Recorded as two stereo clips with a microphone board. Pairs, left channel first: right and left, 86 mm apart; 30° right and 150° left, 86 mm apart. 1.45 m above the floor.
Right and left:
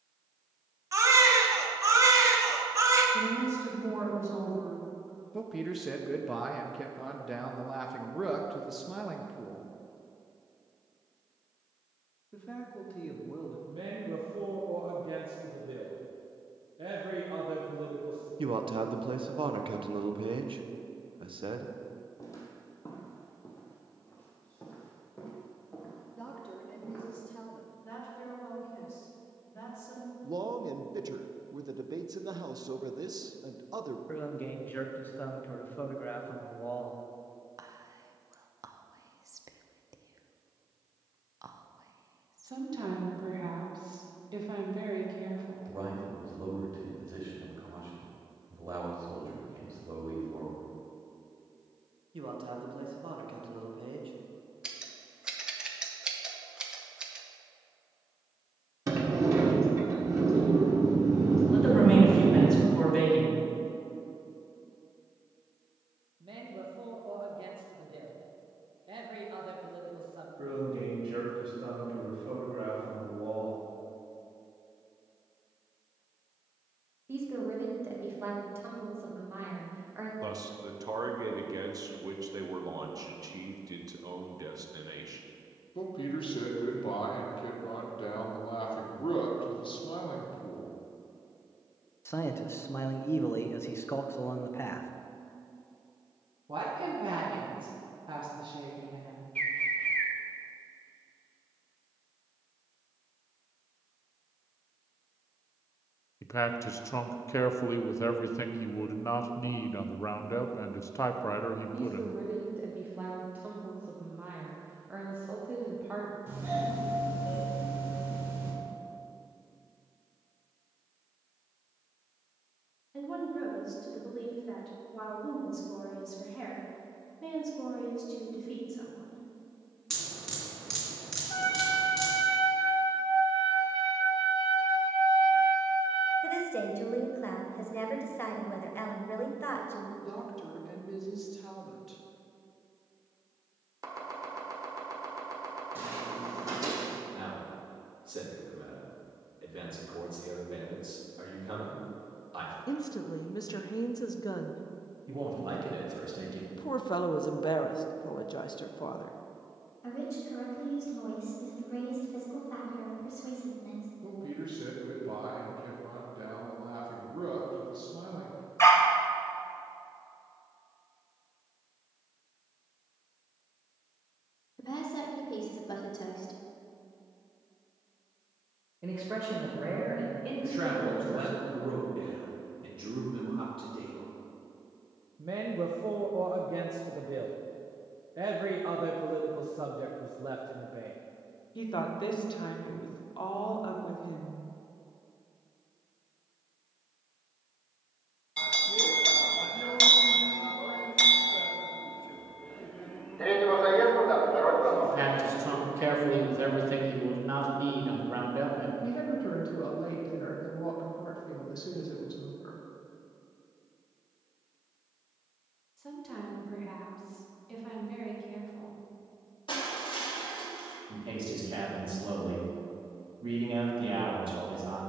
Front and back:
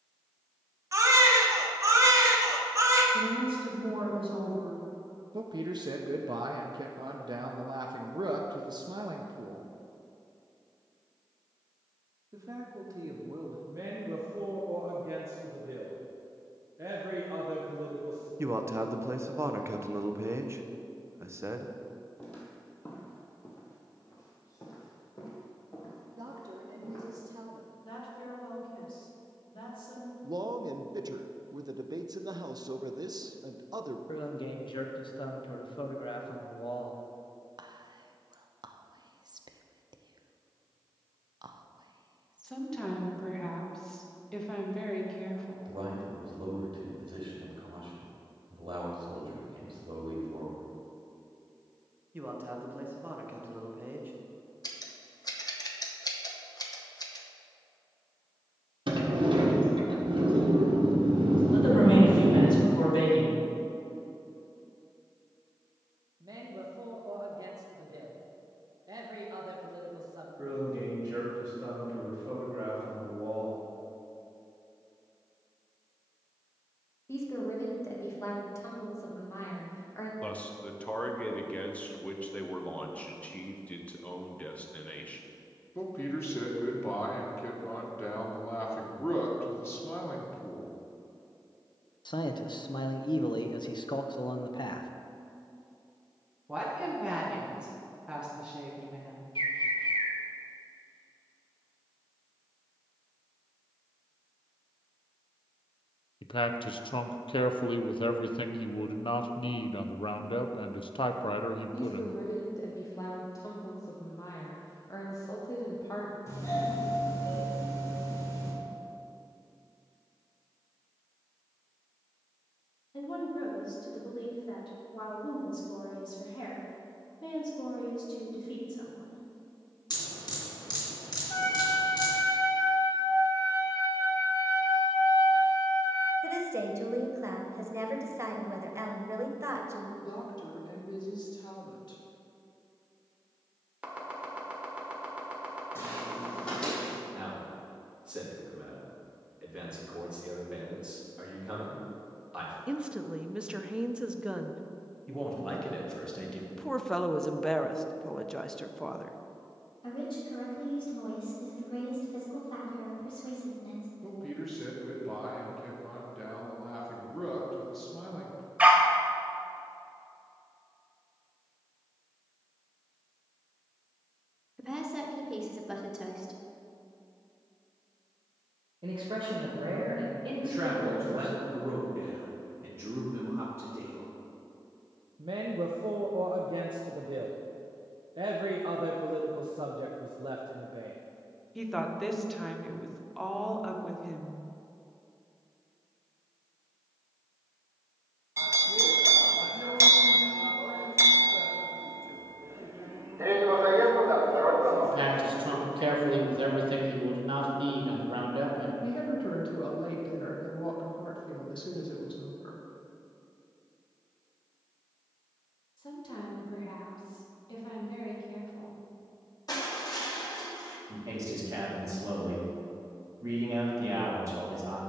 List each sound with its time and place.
0.9 s a baby crying: 120° left, 1.1 m
3.1 s a woman speaking: 145° left, 2.5 m
5.3 s a man speaking: 175° left, 0.6 m
12.3 s a man speaking: 165° right, 0.8 m
13.7 s a man speaking: 95° left, 1.1 m
18.4 s a man speaking: 90° left, 0.7 m
22.2 s footsteps: 95° right, 1.7 m; by 27.1 s straight ahead, 3 m
26.1 s a woman speaking: 175° right, 0.8 m
27.8 s a woman speaking: 30° right, 2.5 m
30.2 s a man speaking: 120° left, 0.5 m
34.1 s a man speaking: 25° right, 1.0 m
37.6 s whispering: 130° left, 0.7 m
42.4 s a woman speaking: 50° left, 1.6 m
45.6 s a man speaking: 130° left, 3 m
52.1 s a man speaking: 80° left, 1.3 m
54.6 s scissors: 10° left, 0.9 m
58.9 s a sliding door: 140° left, 1.6 m
61.5 s a man speaking: 10° right, 3 m
66.2 s a man speaking: 105° left, 1.4 m
70.4 s a man speaking: 85° left, 2.5 m
77.1 s a woman speaking: 25° left, 1.7 m
80.2 s a man speaking: 45° left, 1.0 m
85.8 s a man speaking: 95° right, 1.2 m
92.0 s a man speaking: 35° right, 0.6 m
96.5 s a woman speaking: 70° left, 1.5 m
99.3 s a bird: 15° right, 1.0 m
106.2 s a man speaking: 35° right, 0.5 m
111.7 s a woman speaking: 20° left, 0.9 m
116.3 s a doorbell: 25° left, 2.5 m
122.9 s a woman speaking: 10° right, 2.5 m
129.9 s dripping: 10° right, 3 m
131.3 s a trumpet: 65° right, 3 m
136.2 s a woman speaking: 155° right, 1.1 m
140.0 s a woman speaking: straight ahead, 1.8 m
143.8 s chopping: 80° left, 1.4 m
145.8 s footsteps: 25° left, 3 m; by 147.0 s 60° left, 3 m
147.1 s a man speaking: 70° left, 3 m
152.7 s a woman speaking: 130° right, 0.6 m
155.1 s a man speaking: 50° left, 1.8 m
156.5 s a woman speaking: 115° right, 0.6 m
159.8 s a woman speaking: 35° right, 3.5 m
164.0 s a man speaking: 60° left, 1.4 m
168.6 s a dog barking: 140° right, 1.3 m
174.6 s a woman speaking: 130° right, 1.0 m
178.8 s a man speaking: 155° left, 1.5 m
180.4 s a man speaking: 90° left, 1.2 m
185.2 s a man speaking: 130° left, 0.7 m
191.6 s a woman speaking: 120° right, 0.9 m
198.4 s a bell: 165° right, 0.7 m
204.8 s a man speaking: 145° left, 1.7 m
208.8 s a woman speaking: 50° right, 1.9 m
215.8 s a woman speaking: 5° right, 2 m
219.5 s crushing: 70° right, 1.8 m
220.9 s a man speaking: 100° left, 2.5 m